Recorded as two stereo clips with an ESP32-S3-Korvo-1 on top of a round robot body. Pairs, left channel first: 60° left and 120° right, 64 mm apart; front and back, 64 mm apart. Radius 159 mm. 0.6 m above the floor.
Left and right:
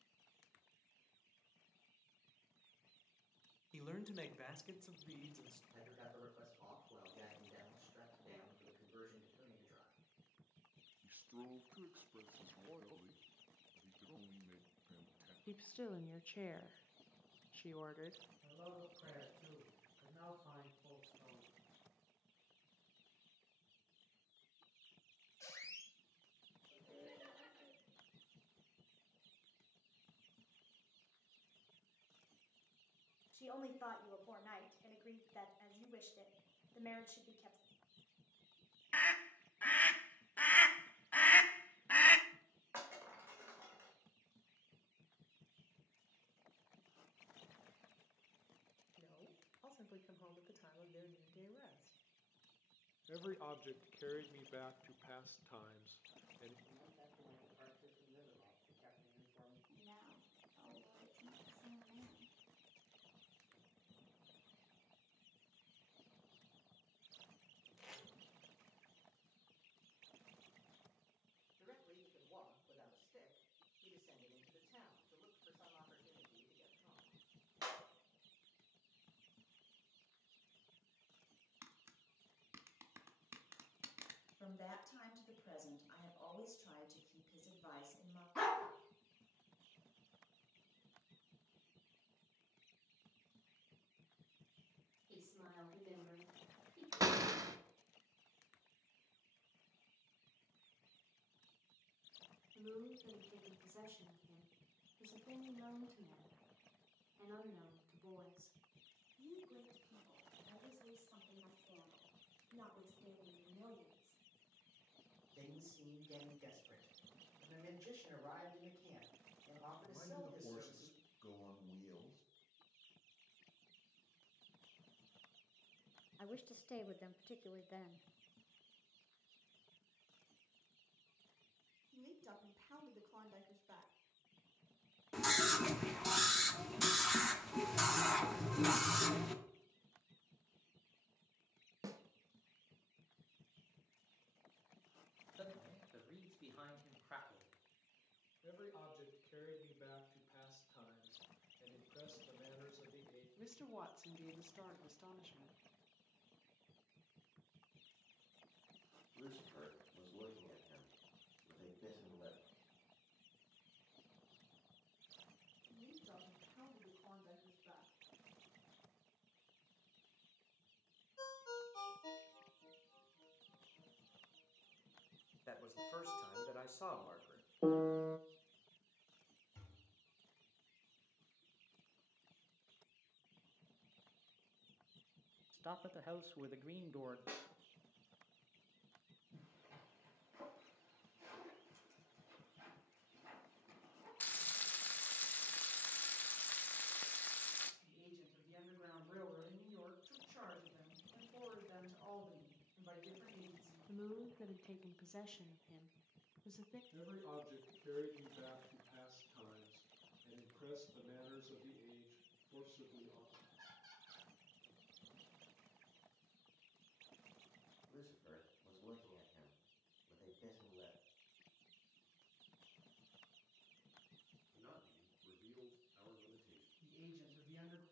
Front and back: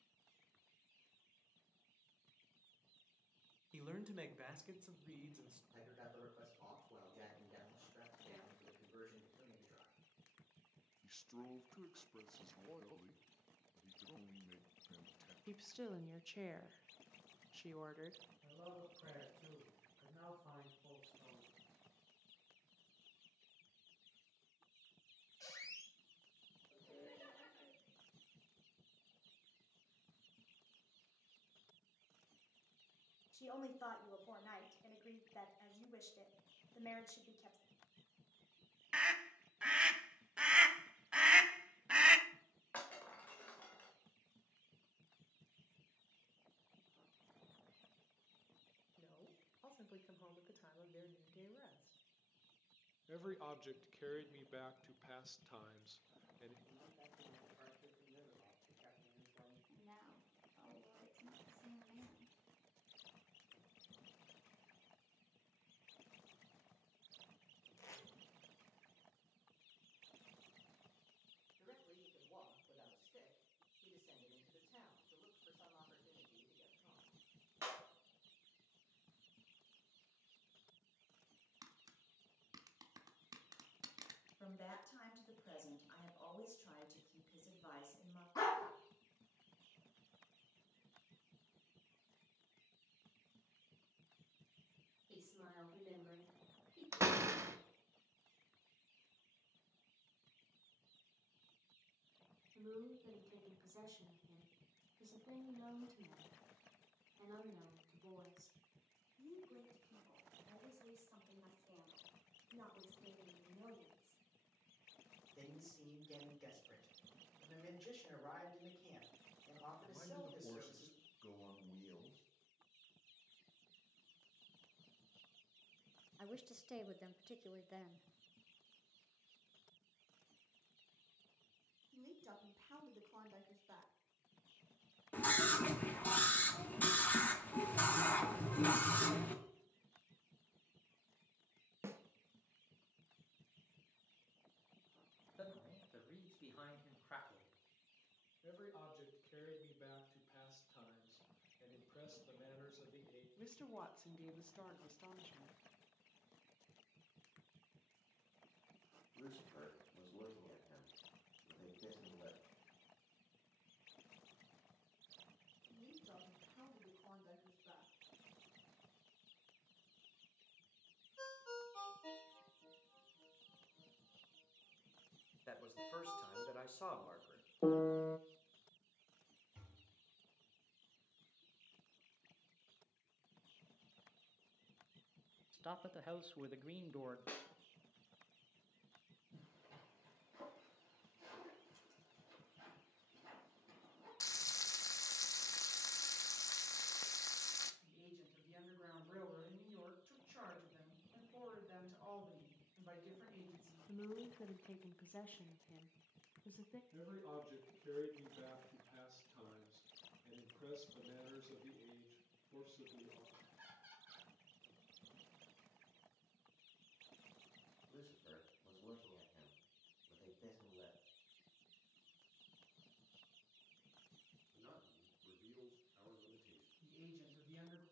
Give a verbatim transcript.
He learned to make baskets of reeds and Tyler got the request off while Jack and Dallin strapped down for the conversion to Tony to drive. He strove to express his loyalty, but he could only make fantastic. Keep still in your chair, she ordered. I love a prayer too, but now find full stone. She only thought you a poor knight and agreed that, as you wished it, the marriage should be kept. No, I'll simply come home at the time of their noonday rest. Every object carried me back to past times, and after my departure from Riverlock, the captain informed me. And now, although it's not the same man. Directly he could walk without a stick, he descended into the town to look for some opportunity to get drunk. From that time to the present, I have always tried to keep his advice in mind. He smiled, remembering. He the move that had taken possession of him was a thing known to men and unknown to boys. You great people always waste something by scandal, notwithstanding your millions. Things seemed getting desperate when a magician arrived in the camp and offered to sell his services. Go on wheels. I wish to stay with them, particularly then. He leaped up and pounded the Klondiker's back. Suddenly, the reeds behind him crackled. Every object carried me back to past times and impressed the manners of the age. Mister Watson gave the start of astonishment. Lucifer was looking at him with a bitten lip. He leaped up and pounded the Klondiker's back. That was the first time that I saw Margaret. Stop at the house with a green door. The agent of the Underground Railroad in New York took charge of them and forwarded them to Albany, and by different agencies. The move that had taken possession of him was a thing. Every object carried me back to past times and impressed the manners of the age forcibly on. Lucifer was looking at him with a bitten lip. Monotony reveals our limitations. The agent of the Underground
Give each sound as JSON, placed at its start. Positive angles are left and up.
{"t": 3.7, "sound": "a man speaking", "azimuth_deg": 130, "distance_m": 0.9}
{"t": 5.7, "sound": "a man speaking", "azimuth_deg": -135, "distance_m": 3.0}
{"t": 11.0, "sound": "a man speaking", "azimuth_deg": -80, "distance_m": 0.6}
{"t": 15.5, "sound": "a woman speaking", "azimuth_deg": 90, "distance_m": 0.6}
{"t": 18.4, "sound": "a man speaking", "azimuth_deg": -145, "distance_m": 3.0}
{"t": 25.4, "sound": "a squeak", "azimuth_deg": 20, "distance_m": 1.0}
{"t": 26.7, "sound": "laughter", "azimuth_deg": -50, "distance_m": 0.9}
{"t": 33.3, "sound": "a woman speaking", "azimuth_deg": 10, "distance_m": 1.4}
{"t": 38.9, "sound": "a scream", "azimuth_deg": 110, "distance_m": 0.8}
{"t": 42.7, "sound": "breaking glass", "azimuth_deg": -65, "distance_m": 1.3}
{"t": 49.0, "sound": "a woman speaking", "azimuth_deg": 40, "distance_m": 1.0}
{"t": 53.1, "sound": "a man speaking", "azimuth_deg": 85, "distance_m": 0.6}
{"t": 56.6, "sound": "a man speaking", "azimuth_deg": -120, "distance_m": 2.5}
{"t": 59.7, "sound": "a woman speaking", "azimuth_deg": -105, "distance_m": 1.6}
{"t": 61.9, "sound": "tearing paper", "azimuth_deg": -130, "distance_m": 1.8}
{"t": 67.8, "sound": "tape being pulled", "azimuth_deg": -35, "distance_m": 0.9}
{"t": 71.6, "sound": "a man speaking", "azimuth_deg": -50, "distance_m": 2.5}
{"t": 77.6, "sound": "breaking glass", "azimuth_deg": -135, "distance_m": 1.6}
{"t": 81.6, "sound": "tapping", "azimuth_deg": -170, "distance_m": 0.6}
{"t": 84.4, "sound": "a woman speaking", "azimuth_deg": 40, "distance_m": 2.0}
{"t": 88.3, "sound": "a dog barking", "azimuth_deg": -20, "distance_m": 3.0}
{"t": 95.1, "sound": "a woman speaking", "azimuth_deg": -115, "distance_m": 3.0}
{"t": 96.9, "sound": "a door slam", "azimuth_deg": -140, "distance_m": 0.7}
{"t": 102.5, "sound": "a woman speaking", "azimuth_deg": -165, "distance_m": 2.0}
{"t": 109.2, "sound": "a woman speaking", "azimuth_deg": -140, "distance_m": 3.5}
{"t": 115.3, "sound": "a man speaking", "azimuth_deg": -95, "distance_m": 3.0}
{"t": 119.9, "sound": "a man speaking", "azimuth_deg": 40, "distance_m": 1.0}
{"t": 126.2, "sound": "a woman speaking", "azimuth_deg": 105, "distance_m": 0.5}
{"t": 131.9, "sound": "a woman speaking", "azimuth_deg": -150, "distance_m": 1.3}
{"t": 135.1, "sound": "a scream", "azimuth_deg": -30, "distance_m": 1.2}
{"t": 141.8, "sound": "a snare drum", "azimuth_deg": -135, "distance_m": 0.6}
{"t": 145.4, "sound": "a man speaking", "azimuth_deg": -50, "distance_m": 1.3}
{"t": 148.4, "sound": "a man speaking", "azimuth_deg": 15, "distance_m": 1.6}
{"t": 153.4, "sound": "a woman speaking", "azimuth_deg": -50, "distance_m": 1.0}
{"t": 159.2, "sound": "a man speaking", "azimuth_deg": -15, "distance_m": 1.6}
{"t": 165.7, "sound": "a woman speaking", "azimuth_deg": -160, "distance_m": 3.5}
{"t": 171.2, "sound": "a ringtone", "azimuth_deg": 75, "distance_m": 0.6}
{"t": 175.5, "sound": "a man speaking", "azimuth_deg": 45, "distance_m": 1.2}
{"t": 177.6, "sound": "a piano", "azimuth_deg": -55, "distance_m": 0.5}
{"t": 179.6, "sound": "a thud", "azimuth_deg": 100, "distance_m": 0.6}
{"t": 185.5, "sound": "a man speaking", "azimuth_deg": -125, "distance_m": 0.6}
{"t": 187.3, "sound": "a snare drum", "azimuth_deg": -65, "distance_m": 0.9}
{"t": 189.3, "sound": "a zipper", "azimuth_deg": -160, "distance_m": 4.0}
{"t": 194.2, "sound": "frying", "azimuth_deg": 5, "distance_m": 0.5}
{"t": 197.8, "sound": "a woman speaking", "azimuth_deg": -125, "distance_m": 3.0}
{"t": 203.9, "sound": "a woman speaking", "azimuth_deg": -5, "distance_m": 0.6}
{"t": 206.9, "sound": "a man speaking", "azimuth_deg": -150, "distance_m": 4.5}
{"t": 213.3, "sound": "laughter", "azimuth_deg": -120, "distance_m": 2.0}
{"t": 217.9, "sound": "a man speaking", "azimuth_deg": 25, "distance_m": 1.6}
{"t": 224.5, "sound": "a man speaking", "azimuth_deg": -155, "distance_m": 3.0}
{"t": 226.8, "sound": "a woman speaking", "azimuth_deg": -140, "distance_m": 4.0}